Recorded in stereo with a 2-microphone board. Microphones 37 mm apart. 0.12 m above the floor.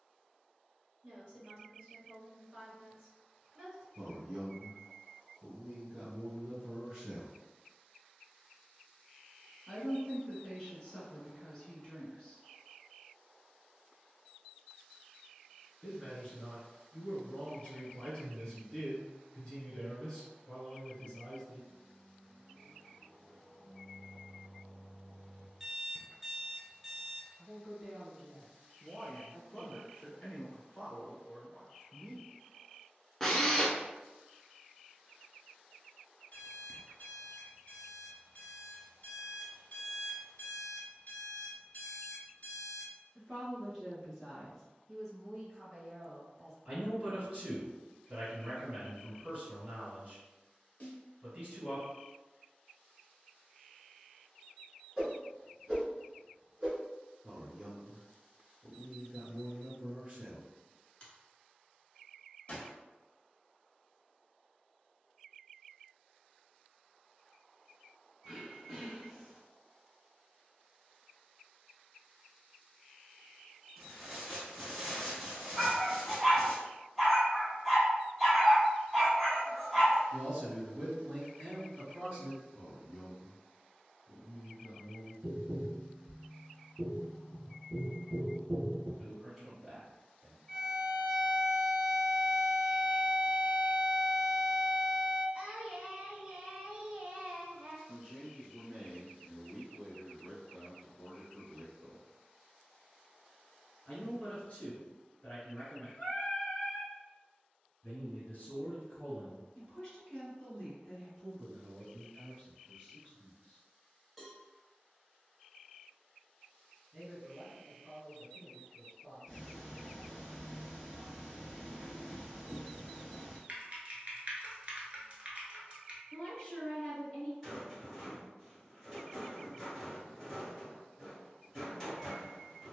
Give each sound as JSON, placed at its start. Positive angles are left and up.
{"t": 1.0, "sound": "a woman speaking", "side_deg": -20, "distance_m": 1.8}
{"t": 4.0, "sound": "a man speaking", "side_deg": -15, "distance_m": 1.2}
{"t": 9.7, "sound": "a woman speaking", "side_deg": 20, "distance_m": 1.0}
{"t": 15.8, "sound": "a man speaking", "side_deg": 30, "distance_m": 1.9}
{"t": 21.7, "sound": "a microwave", "side_deg": 10, "distance_m": 1.9}
{"t": 25.6, "sound": "an alarm clock", "side_deg": -10, "distance_m": 0.7}
{"t": 27.4, "sound": "a woman speaking", "side_deg": -15, "distance_m": 1.8}
{"t": 28.8, "sound": "a man speaking", "side_deg": 5, "distance_m": 1.6}
{"t": 33.2, "sound": "a drill", "side_deg": 10, "distance_m": 0.7}
{"t": 36.3, "sound": "an alarm clock", "side_deg": 45, "distance_m": 1.1}
{"t": 43.1, "sound": "a woman speaking", "side_deg": 10, "distance_m": 1.5}
{"t": 44.9, "sound": "a woman speaking", "side_deg": -5, "distance_m": 1.1}
{"t": 46.6, "sound": "a man speaking", "side_deg": -35, "distance_m": 1.7}
{"t": 50.8, "sound": "a snare drum", "side_deg": 45, "distance_m": 1.3}
{"t": 55.0, "sound": "a whoosh", "side_deg": -15, "distance_m": 1.7}
{"t": 57.2, "sound": "a man speaking", "side_deg": -25, "distance_m": 1.5}
{"t": 61.0, "sound": "a finger snap", "side_deg": 25, "distance_m": 1.4}
{"t": 62.5, "sound": "a gunshot", "side_deg": 35, "distance_m": 1.2}
{"t": 68.2, "sound": "throat clearing", "side_deg": -10, "distance_m": 1.3}
{"t": 73.8, "sound": "tearing paper", "side_deg": -5, "distance_m": 1.2}
{"t": 75.6, "sound": "a dog barking", "side_deg": 10, "distance_m": 1.1}
{"t": 80.1, "sound": "a man speaking", "side_deg": -25, "distance_m": 1.9}
{"t": 82.5, "sound": "a man speaking", "side_deg": -15, "distance_m": 1.7}
{"t": 85.2, "sound": "tapping", "side_deg": -35, "distance_m": 0.8}
{"t": 89.0, "sound": "a man speaking", "side_deg": -5, "distance_m": 1.6}
{"t": 90.5, "sound": "a violin", "side_deg": 30, "distance_m": 2.0}
{"t": 95.3, "sound": "singing", "side_deg": -30, "distance_m": 0.7}
{"t": 97.9, "sound": "a man speaking", "side_deg": -5, "distance_m": 1.4}
{"t": 103.8, "sound": "a man speaking", "side_deg": 25, "distance_m": 1.5}
{"t": 106.0, "sound": "singing", "side_deg": 25, "distance_m": 1.0}
{"t": 107.8, "sound": "a man speaking", "side_deg": 50, "distance_m": 1.5}
{"t": 109.5, "sound": "a woman speaking", "side_deg": 5, "distance_m": 1.8}
{"t": 111.2, "sound": "a man speaking", "side_deg": -30, "distance_m": 1.6}
{"t": 114.2, "sound": "a cowbell", "side_deg": 0, "distance_m": 1.0}
{"t": 116.9, "sound": "a man speaking", "side_deg": -25, "distance_m": 2.0}
{"t": 119.3, "sound": "ticking", "side_deg": 0, "distance_m": 1.1}
{"t": 123.5, "sound": "typing on a keyboard", "side_deg": -35, "distance_m": 0.8}
{"t": 126.1, "sound": "a woman speaking", "side_deg": 20, "distance_m": 1.7}
{"t": 127.4, "sound": "a rattle", "side_deg": 0, "distance_m": 1.8}